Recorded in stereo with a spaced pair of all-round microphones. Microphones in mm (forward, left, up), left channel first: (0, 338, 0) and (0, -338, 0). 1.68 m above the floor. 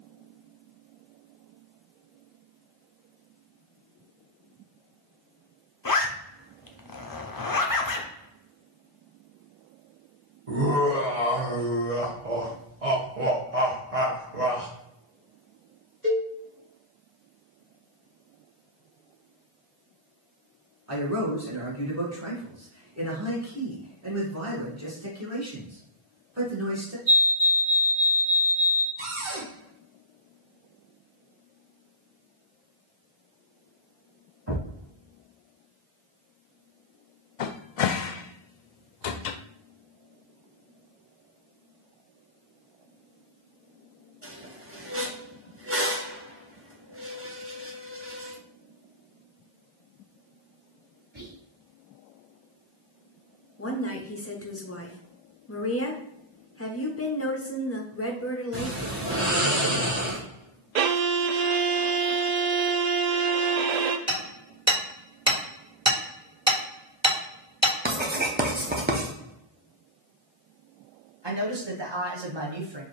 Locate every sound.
5.8 s a zipper: 35° left (ahead or behind), 0.5 m
10.5 s laughter: 55° right (ahead or behind), 1.0 m
16.0 s a cowbell: 20° right (ahead or behind), 1.7 m
20.9 s a man speaking: 25° right (ahead or behind), 1.6 m
27.1 s a fire alarm: 35° right (ahead or behind), 2.5 m
29.0 s a cupboard door: 50° right (ahead or behind), 0.9 m
34.5 s a thud: 25° right (ahead or behind), 1.6 m
37.4 s a cupboard door: 65° left (ahead or behind), 0.5 m
44.2 s a squeak: 20° right (ahead or behind), 0.6 m
51.1 s whispering: 35° right (ahead or behind), 2.0 m
53.6 s a woman speaking: 20° left (ahead or behind), 0.7 m
58.5 s snoring: 20° right (ahead or behind), 1.3 m
60.8 s a violin: 70° right (ahead or behind), 0.6 m
64.1 s hammering: 5° right (ahead or behind), 2 m
67.8 s writing: 15° right (ahead or behind), 0.7 m
71.2 s a man speaking: 40° right (ahead or behind), 1.0 m